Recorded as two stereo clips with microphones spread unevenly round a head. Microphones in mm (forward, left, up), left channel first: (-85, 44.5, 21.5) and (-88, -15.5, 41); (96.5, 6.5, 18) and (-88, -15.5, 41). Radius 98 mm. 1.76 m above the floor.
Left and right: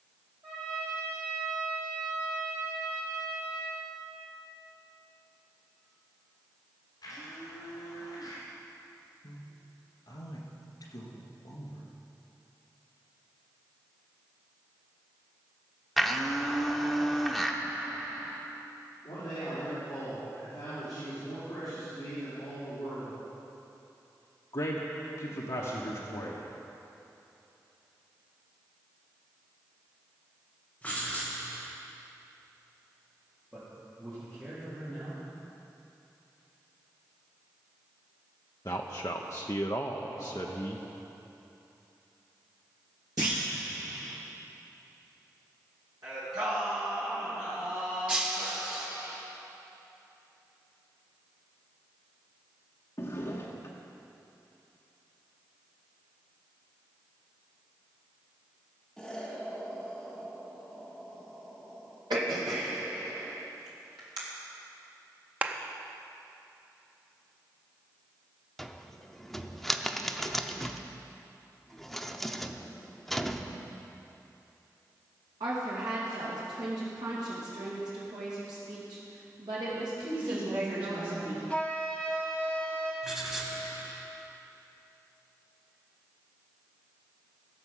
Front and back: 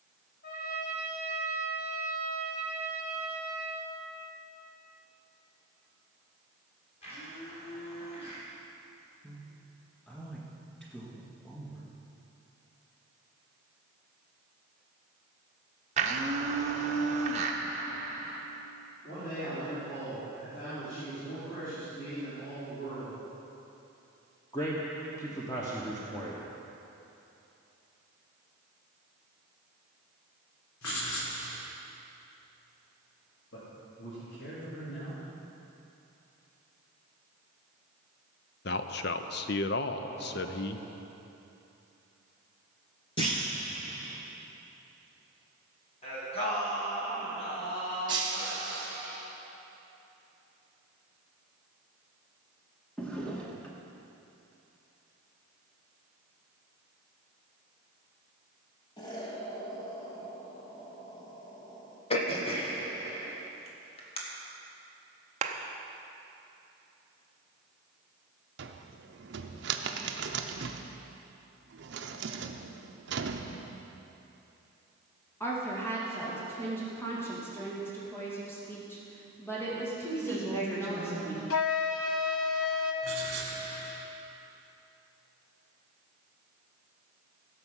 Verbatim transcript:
Mm, I want it to go forward. One day I met Paul and found that she was more precious to me than all the world. Greg, keep the passengers quiet. But will you care for her now? Thou shalt see it all, said he. Arthur had felt a twinge of conscience during Mister Poyser's speech, but it was too simple to ignore.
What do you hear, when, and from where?
0.4 s a trumpet: 30° right, 3 m
7.0 s a blender: 70° left, 3.5 m
9.2 s a man speaking: 90° left, 3 m
16.0 s a blender: 155° right, 0.9 m
19.0 s a man speaking: 50° left, 4.5 m
24.5 s a man speaking: 80° left, 1.1 m
30.8 s writing: 5° right, 2.5 m
33.5 s a man speaking: 25° right, 3 m
38.6 s a man speaking: 20° left, 0.5 m
43.2 s a clunk: 60° right, 4.5 m
46.0 s singing: 55° right, 5 m
48.1 s breaking glass: 125° right, 1.5 m
53.0 s a drawer: 100° left, 1.0 m
59.0 s an explosion: 50° right, 1.7 m
62.1 s throat clearing: 55° right, 1.7 m
65.4 s a clap: 135° right, 0.7 m
68.6 s a cupboard door: 175° right, 0.7 m
75.4 s a woman speaking: 70° right, 2.5 m
80.1 s a woman speaking: 75° right, 3.5 m
81.5 s a flute: 5° right, 0.8 m
83.0 s writing: 140° right, 1.8 m